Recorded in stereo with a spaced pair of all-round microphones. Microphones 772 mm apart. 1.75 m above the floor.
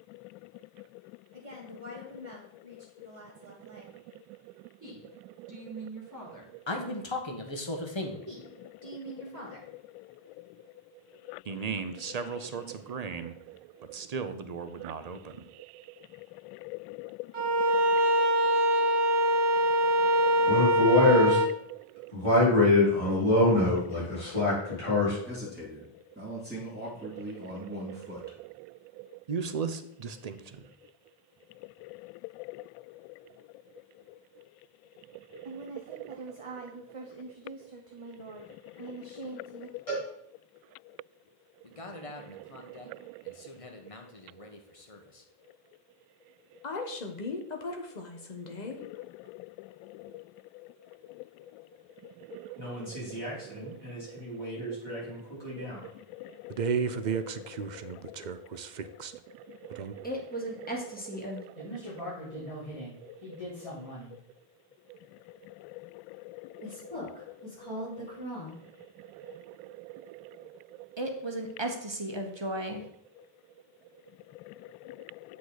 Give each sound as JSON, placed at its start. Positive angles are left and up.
{"t": 1.3, "sound": "a woman speaking", "side_deg": -60, "distance_m": 2.0}
{"t": 4.8, "sound": "a woman speaking", "side_deg": -25, "distance_m": 2.0}
{"t": 6.7, "sound": "a man speaking", "side_deg": 40, "distance_m": 1.3}
{"t": 8.3, "sound": "a woman speaking", "side_deg": -55, "distance_m": 1.7}
{"t": 11.4, "sound": "a man speaking", "side_deg": -60, "distance_m": 0.7}
{"t": 17.3, "sound": "a violin", "side_deg": -45, "distance_m": 0.7}
{"t": 20.5, "sound": "a man speaking", "side_deg": 45, "distance_m": 4.5}
{"t": 25.3, "sound": "a man speaking", "side_deg": -15, "distance_m": 2.0}
{"t": 29.3, "sound": "a man speaking", "side_deg": -60, "distance_m": 0.7}
{"t": 35.5, "sound": "a woman speaking", "side_deg": -45, "distance_m": 0.9}
{"t": 39.9, "sound": "a cowbell", "side_deg": 50, "distance_m": 4.0}
{"t": 41.6, "sound": "a man speaking", "side_deg": 50, "distance_m": 1.3}
{"t": 46.6, "sound": "a woman speaking", "side_deg": 70, "distance_m": 1.3}
{"t": 52.6, "sound": "a man speaking", "side_deg": 35, "distance_m": 5.0}
{"t": 56.5, "sound": "a man speaking", "side_deg": -75, "distance_m": 0.7}
{"t": 60.0, "sound": "a woman speaking", "side_deg": 10, "distance_m": 1.7}
{"t": 61.5, "sound": "a man speaking", "side_deg": 50, "distance_m": 2.5}
{"t": 66.6, "sound": "a woman speaking", "side_deg": 40, "distance_m": 4.5}
{"t": 71.0, "sound": "a woman speaking", "side_deg": -35, "distance_m": 1.1}